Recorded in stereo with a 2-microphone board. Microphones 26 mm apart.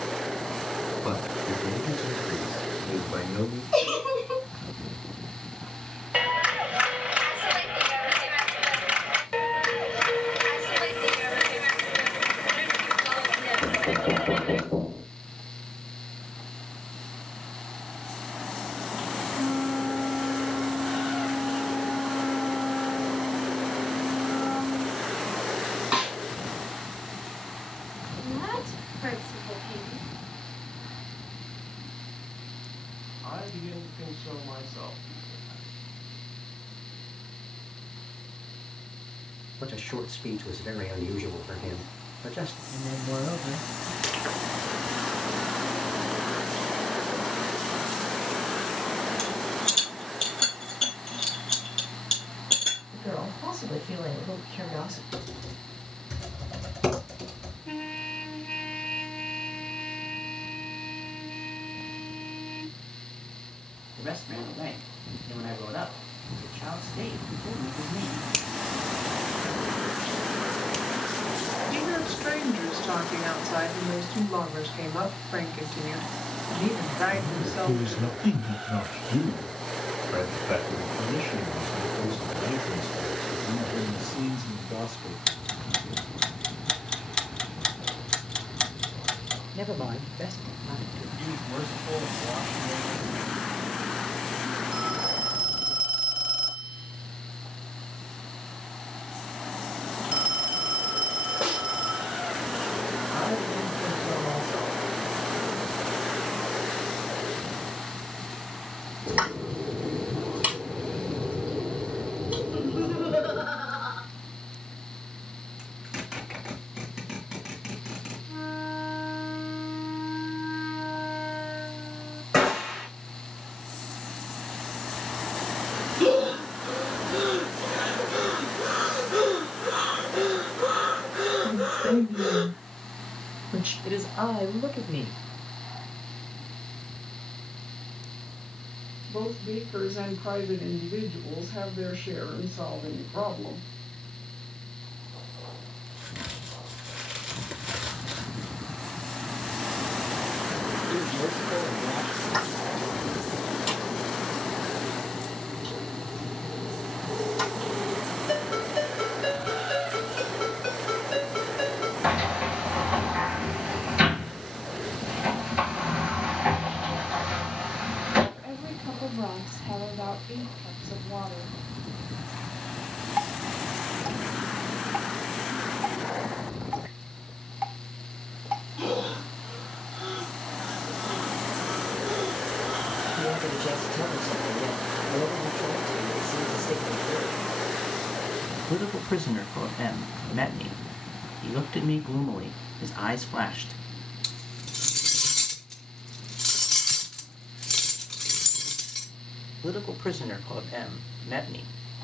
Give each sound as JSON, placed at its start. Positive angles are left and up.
{"t": 1.0, "sound": "a man speaking", "side_deg": 10, "distance_m": 3.0}
{"t": 3.7, "sound": "a giggle", "side_deg": 15, "distance_m": 3.0}
{"t": 6.1, "sound": "a clap", "side_deg": -65, "distance_m": 1.6}
{"t": 9.3, "sound": "a clap", "side_deg": 30, "distance_m": 0.9}
{"t": 13.6, "sound": "knocking", "side_deg": 5, "distance_m": 3.0}
{"t": 19.3, "sound": "a flute", "side_deg": 20, "distance_m": 4.0}
{"t": 25.9, "sound": "a snare drum", "side_deg": -35, "distance_m": 2.5}
{"t": 28.2, "sound": "a woman speaking", "side_deg": 0, "distance_m": 3.5}
{"t": 33.2, "sound": "a woman speaking", "side_deg": 0, "distance_m": 3.5}
{"t": 39.6, "sound": "a man speaking", "side_deg": 25, "distance_m": 1.1}
{"t": 42.7, "sound": "a man speaking", "side_deg": 15, "distance_m": 4.0}
{"t": 44.0, "sound": "crushing", "side_deg": 20, "distance_m": 2.5}
{"t": 49.2, "sound": "a rattle", "side_deg": 20, "distance_m": 4.0}
{"t": 52.9, "sound": "a woman speaking", "side_deg": 0, "distance_m": 3.0}
{"t": 55.1, "sound": "typing on a keyboard", "side_deg": -5, "distance_m": 3.0}
{"t": 57.6, "sound": "a trumpet", "side_deg": 45, "distance_m": 0.7}
{"t": 64.0, "sound": "a man speaking", "side_deg": -50, "distance_m": 2.0}
{"t": 68.3, "sound": "a finger snap", "side_deg": 25, "distance_m": 1.1}
{"t": 71.7, "sound": "a woman speaking", "side_deg": -20, "distance_m": 3.0}
{"t": 77.1, "sound": "a man speaking", "side_deg": -10, "distance_m": 4.0}
{"t": 81.0, "sound": "a man speaking", "side_deg": -10, "distance_m": 2.5}
{"t": 85.3, "sound": "ticking", "side_deg": 30, "distance_m": 0.7}
{"t": 89.5, "sound": "a man speaking", "side_deg": -25, "distance_m": 1.0}
{"t": 91.2, "sound": "a man speaking", "side_deg": -35, "distance_m": 2.5}
{"t": 94.7, "sound": "a phone ringing", "side_deg": -45, "distance_m": 1.4}
{"t": 101.4, "sound": "a snare drum", "side_deg": -40, "distance_m": 1.6}
{"t": 103.1, "sound": "a woman speaking", "side_deg": -20, "distance_m": 3.5}
{"t": 109.1, "sound": "a pop", "side_deg": -80, "distance_m": 2.0}
{"t": 112.5, "sound": "laughter", "side_deg": -20, "distance_m": 4.0}
{"t": 115.6, "sound": "a zipper", "side_deg": -20, "distance_m": 2.5}
{"t": 118.3, "sound": "a flute", "side_deg": 20, "distance_m": 1.0}
{"t": 122.3, "sound": "a gunshot", "side_deg": 0, "distance_m": 4.0}
{"t": 126.0, "sound": "breathing", "side_deg": -25, "distance_m": 4.0}
{"t": 131.4, "sound": "a woman speaking", "side_deg": -50, "distance_m": 2.5}
{"t": 133.8, "sound": "a man speaking", "side_deg": -35, "distance_m": 1.2}
{"t": 139.1, "sound": "a woman speaking", "side_deg": -45, "distance_m": 2.0}
{"t": 145.9, "sound": "a crack", "side_deg": -20, "distance_m": 1.9}
{"t": 150.9, "sound": "a man speaking", "side_deg": -10, "distance_m": 4.0}
{"t": 152.2, "sound": "a pop", "side_deg": -5, "distance_m": 3.5}
{"t": 158.3, "sound": "a ringtone", "side_deg": 15, "distance_m": 3.0}
{"t": 162.0, "sound": "a sliding door", "side_deg": -40, "distance_m": 1.6}
{"t": 168.3, "sound": "a woman speaking", "side_deg": -50, "distance_m": 2.0}
{"t": 173.2, "sound": "dripping", "side_deg": -80, "distance_m": 0.6}
{"t": 178.8, "sound": "breathing", "side_deg": -15, "distance_m": 4.0}
{"t": 183.2, "sound": "a man speaking", "side_deg": 10, "distance_m": 1.3}
{"t": 188.7, "sound": "a man speaking", "side_deg": 35, "distance_m": 1.0}
{"t": 194.2, "sound": "cutlery clinking", "side_deg": 15, "distance_m": 0.6}
{"t": 199.6, "sound": "a man speaking", "side_deg": 15, "distance_m": 1.0}